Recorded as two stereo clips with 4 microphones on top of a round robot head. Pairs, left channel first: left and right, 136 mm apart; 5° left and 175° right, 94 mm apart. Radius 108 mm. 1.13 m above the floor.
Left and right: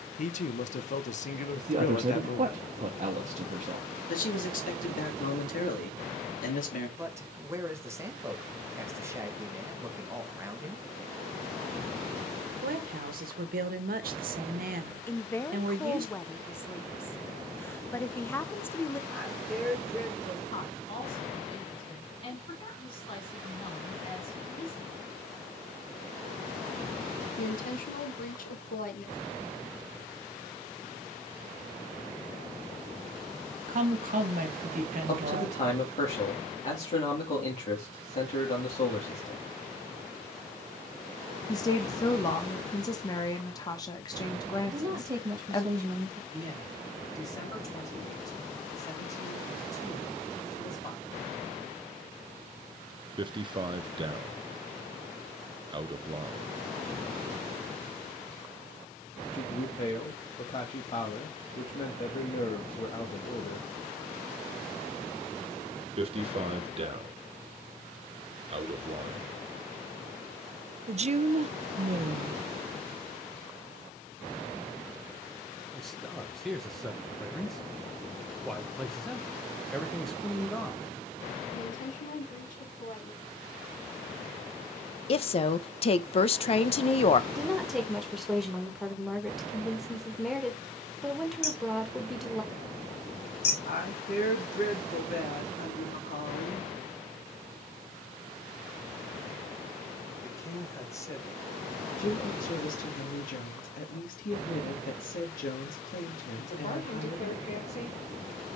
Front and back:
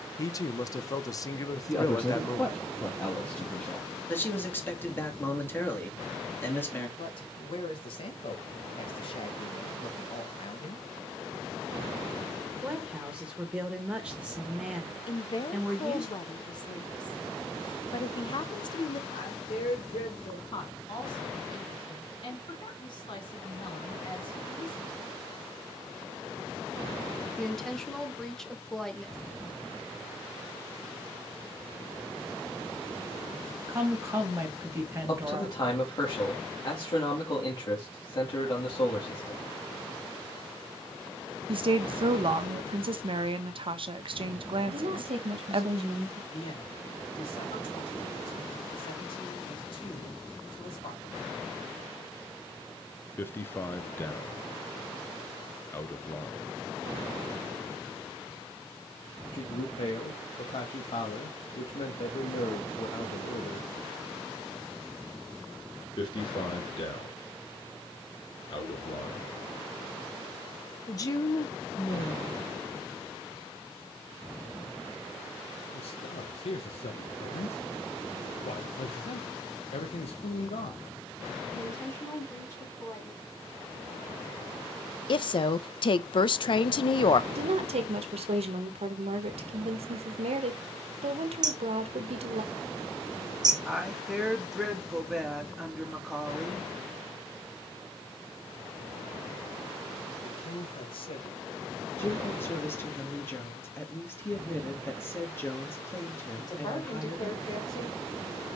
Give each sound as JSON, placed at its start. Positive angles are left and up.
{"t": 0.2, "sound": "a man speaking", "azimuth_deg": 60, "distance_m": 0.8}
{"t": 1.7, "sound": "a man speaking", "azimuth_deg": -65, "distance_m": 1.2}
{"t": 4.1, "sound": "a man speaking", "azimuth_deg": 75, "distance_m": 2.5}
{"t": 7.0, "sound": "a man speaking", "azimuth_deg": -20, "distance_m": 1.5}
{"t": 12.6, "sound": "a woman speaking", "azimuth_deg": -95, "distance_m": 1.3}
{"t": 15.1, "sound": "a woman speaking", "azimuth_deg": 20, "distance_m": 0.8}
{"t": 19.1, "sound": "a woman speaking", "azimuth_deg": 5, "distance_m": 3.0}
{"t": 20.5, "sound": "a woman speaking", "azimuth_deg": 40, "distance_m": 4.0}
{"t": 27.4, "sound": "a woman speaking", "azimuth_deg": 90, "distance_m": 1.8}
{"t": 33.7, "sound": "a woman speaking", "azimuth_deg": -110, "distance_m": 1.6}
{"t": 35.1, "sound": "a man speaking", "azimuth_deg": 50, "distance_m": 2.5}
{"t": 41.5, "sound": "a woman speaking", "azimuth_deg": 155, "distance_m": 1.0}
{"t": 44.7, "sound": "a woman speaking", "azimuth_deg": -155, "distance_m": 1.4}
{"t": 46.3, "sound": "a man speaking", "azimuth_deg": 25, "distance_m": 3.5}
{"t": 53.2, "sound": "a man speaking", "azimuth_deg": -50, "distance_m": 0.6}
{"t": 59.3, "sound": "a man speaking", "azimuth_deg": 40, "distance_m": 1.5}
{"t": 66.0, "sound": "a man speaking", "azimuth_deg": -45, "distance_m": 1.7}
{"t": 70.9, "sound": "a woman speaking", "azimuth_deg": -50, "distance_m": 0.7}
{"t": 75.7, "sound": "a man speaking", "azimuth_deg": 0, "distance_m": 0.9}
{"t": 81.5, "sound": "a woman speaking", "azimuth_deg": 65, "distance_m": 3.0}
{"t": 85.1, "sound": "a woman speaking", "azimuth_deg": 40, "distance_m": 0.6}
{"t": 87.3, "sound": "a woman speaking", "azimuth_deg": 180, "distance_m": 1.2}
{"t": 91.4, "sound": "hammering", "azimuth_deg": 140, "distance_m": 2.0}
{"t": 93.7, "sound": "a woman speaking", "azimuth_deg": 100, "distance_m": 2.5}
{"t": 100.2, "sound": "a man speaking", "azimuth_deg": 25, "distance_m": 1.7}
{"t": 102.0, "sound": "a woman speaking", "azimuth_deg": 70, "distance_m": 1.6}
{"t": 106.3, "sound": "a woman speaking", "azimuth_deg": 50, "distance_m": 3.0}